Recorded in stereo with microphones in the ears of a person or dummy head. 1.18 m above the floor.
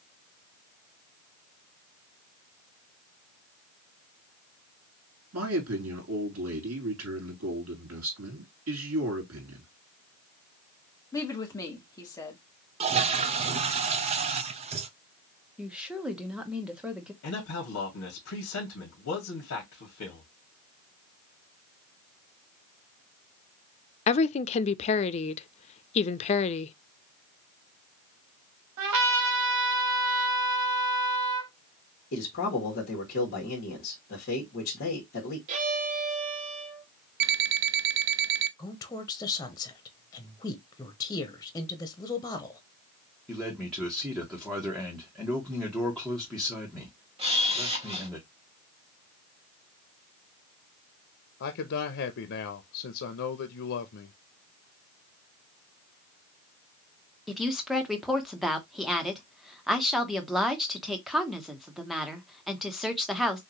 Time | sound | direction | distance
5.3 | a man speaking | 80° right | 3.5 m
11.1 | a woman speaking | 20° left (ahead or behind) | 1.6 m
12.8 | a toilet flushing | 25° right (ahead or behind) | 0.5 m
15.6 | a woman speaking | 5° right (ahead or behind) | 1.1 m
17.2 | a man speaking | 70° left (ahead or behind) | 2 m
24.1 | a woman speaking | 30° left (ahead or behind) | 0.6 m
28.8 | a trumpet | 70° right (ahead or behind) | 3.5 m
32.1 | a man speaking | 55° left (ahead or behind) | 2 m
35.5 | a violin | 45° right (ahead or behind) | 3 m
37.2 | an alarm clock | 65° right (ahead or behind) | 0.8 m
38.6 | a woman speaking | 10° left (ahead or behind) | 0.9 m
43.3 | a man speaking | 5° left (ahead or behind) | 1.4 m
47.2 | a camera shutter | 25° right (ahead or behind) | 1.1 m
51.4 | a man speaking | 60° left (ahead or behind) | 0.7 m
57.3 | a woman speaking | centre (ahead or behind) | 1.3 m